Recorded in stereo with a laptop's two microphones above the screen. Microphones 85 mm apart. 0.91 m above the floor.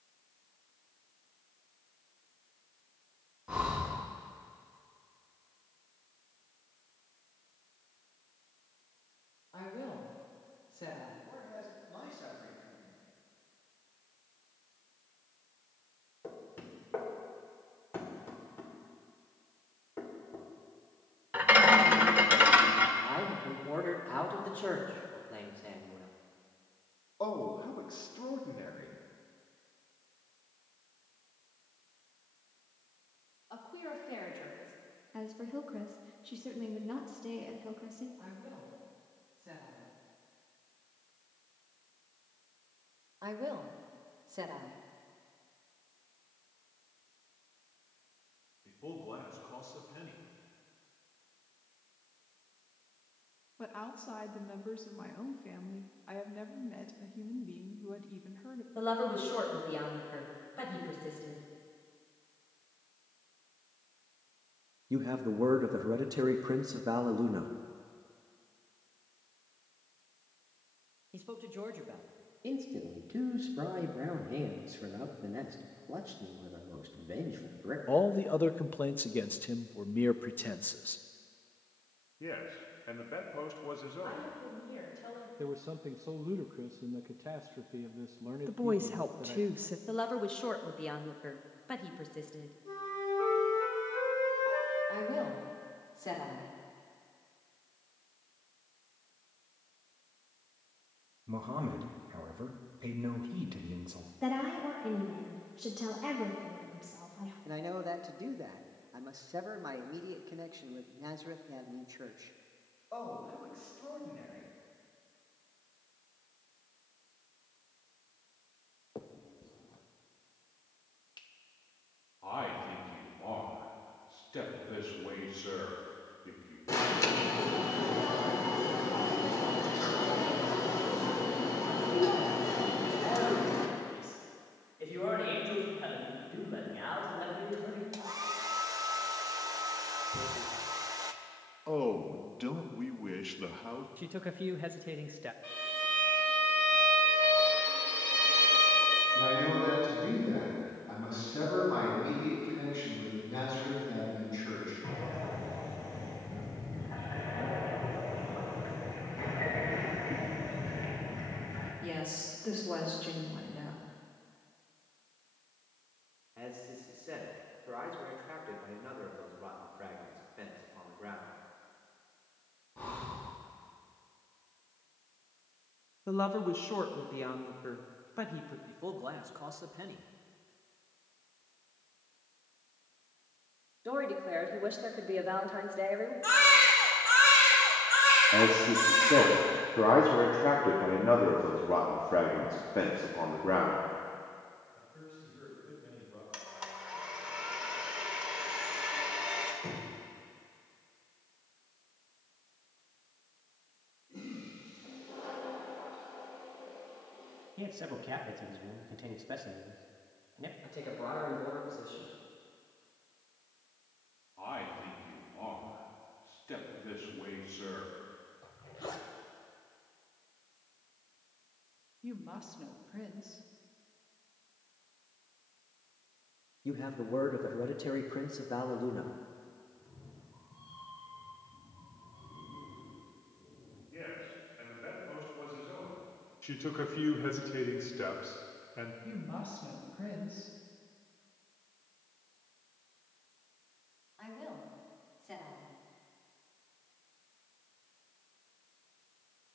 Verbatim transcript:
I will, said I. Where has my suffering come in? I have been ordered out of the church, proclaimed Samuel. Oh, how extraordinary! A queer affair, Jervis. As for Hillcrist, she certainly would not stay at Hillcrest. I will, said I. I will, said I. A full glass costs a penny. But outside the members of my own family, I have never met a human being who had even heard of it. The lover was short with the onlooker, but he persisted. You have the word of the hereditary prince of Valleluna. He spoke to George about it. Instantly, two spry brown hands from out the nest clutched me with a most vengeful grip. All the other complaints against him were mere pretenses. Yes, and the bedpost was his own. I have been here telling... There was something so ludicrous in the catastrophe of this learned... The boys helped too, I... so... The lover was short with the onlooker, but he persisted. I will, said I. Mohammed, however, paid no heed to the insult. That I or any man should tell everything of himself, I... And I know that to do that, I must sever my immediate connection with Nazareth Avenue Church. Oh, how extraordinary! I think you are. Step this way, sir, if you... Please. If you are an angel from heaven, do let me out and let me return... Oh, don't we wish the house... She took a few hesitating steps. And I know that to do that, I must sever my immediate connection with Nazareth Avenue Church. Yes, this was genuine enough. As Sissy said, her eyes were attracted by another of those rotten fragments of fence upon the ground. The lover was short with the onlooker, but he... A full glass costs a penny. Dory declared he wished there could be a Valentine's Day every week. As Sissy said, her eyes were attracted by another of those rotten fragments of fence upon the ground. At first he heard a good many rough... He had several cabinets in his room containing specimens. Yep. I take a broader and bolder position. I think you are. Step this way, sir. You must know the prince. You have the word of the hereditary prince of Valleluna. Yes, and the bedpost was his own. She took a few hesitating steps, and... You must know the prince. I will, said I.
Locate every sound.
3.5 s breathing: 15° right (ahead or behind), 1.0 m
9.5 s a woman speaking: 80° left, 3.5 m
11.2 s a man speaking: 60° left (ahead or behind), 5.5 m
16.2 s knocking: 30° left (ahead or behind), 2.5 m
21.3 s a rattle: 25° right (ahead or behind), 1.2 m
23.0 s a man speaking: 20° left (ahead or behind), 1.9 m
27.2 s a man speaking: 70° left (ahead or behind), 1.6 m
33.5 s a woman speaking: 75° left (ahead or behind), 2.5 m
35.1 s a woman speaking: 5° right (ahead or behind), 1.8 m
38.2 s a woman speaking: 15° right (ahead or behind), 5.5 m
43.2 s a woman speaking: 55° right (ahead or behind), 1.3 m
48.6 s a man speaking: 40° left (ahead or behind), 3 m
53.6 s a woman speaking: 15° left (ahead or behind), 0.8 m
58.8 s a woman speaking: 30° left (ahead or behind), 4.5 m
64.9 s a man speaking: 50° right (ahead or behind), 0.6 m
71.1 s a man speaking: 25° right (ahead or behind), 0.8 m
72.4 s a man speaking: 35° right (ahead or behind), 0.8 m
77.9 s a man speaking: 25° left (ahead or behind), 0.6 m
82.2 s a man speaking: 55° left (ahead or behind), 1.7 m
84.0 s a woman speaking: 55° left (ahead or behind), 5.5 m
85.4 s a man speaking: 40° right (ahead or behind), 0.5 m
88.5 s a woman speaking: 25° right (ahead or behind), 0.6 m
89.9 s a woman speaking: 10° left (ahead or behind), 0.8 m
92.7 s a flute: 80° left, 5 m
94.9 s a woman speaking: 55° left (ahead or behind), 3 m
101.3 s a man speaking: 70° right (ahead or behind), 0.9 m
104.2 s a woman speaking: centre (ahead or behind), 1.7 m
107.5 s a man speaking: 50° right (ahead or behind), 1.0 m
112.9 s a man speaking: 20° left (ahead or behind), 4 m
119.0 s a finger snap: 65° left (ahead or behind), 1.0 m
122.2 s a man speaking: 75° left (ahead or behind), 3.5 m
126.7 s an alarm: 45° left (ahead or behind), 1.9 m
133.0 s a man speaking: 40° left (ahead or behind), 5 m
137.9 s a hair dryer: 50° right (ahead or behind), 0.7 m
140.1 s tearing paper: 30° left (ahead or behind), 2.5 m
141.7 s a man speaking: centre (ahead or behind), 0.9 m
144.0 s a man speaking: 20° right (ahead or behind), 0.6 m
145.4 s a violin: 40° left (ahead or behind), 4 m
149.2 s a man speaking: 60° left (ahead or behind), 7 m
154.8 s breathing: 50° left (ahead or behind), 4 m
161.8 s a woman speaking: 25° left (ahead or behind), 2.5 m
166.4 s a man speaking: 25° right (ahead or behind), 3 m
172.8 s breathing: 25° left (ahead or behind), 2.0 m
176.1 s a woman speaking: 35° left (ahead or behind), 0.9 m
178.7 s a man speaking: 45° right (ahead or behind), 0.7 m
183.8 s a woman speaking: 25° right (ahead or behind), 2 m
186.2 s a baby crying: 35° left (ahead or behind), 2.5 m
188.3 s a man speaking: 50° left (ahead or behind), 1.6 m
194.8 s a man speaking: 20° left (ahead or behind), 3.5 m
196.3 s a blender: 15° right (ahead or behind), 2 m
199.6 s knocking: 15° left (ahead or behind), 4 m
204.1 s a toilet flushing: 75° left (ahead or behind), 4.5 m
207.6 s a man speaking: 55° right (ahead or behind), 1.1 m
210.6 s a man speaking: 50° left (ahead or behind), 3.5 m
214.4 s a man speaking: 40° left (ahead or behind), 2 m
218.4 s a zipper: 60° left (ahead or behind), 1.5 m
222.0 s a woman speaking: 5° right (ahead or behind), 1.8 m
226.7 s a man speaking: 60° left (ahead or behind), 1.1 m
229.7 s a cat meowing: 80° left, 6 m
233.9 s a man speaking: 45° left (ahead or behind), 6 m
236.4 s a man speaking: 35° left (ahead or behind), 2.5 m
239.0 s a woman speaking: 25° left (ahead or behind), 4 m
244.2 s a woman speaking: 5° left (ahead or behind), 2.5 m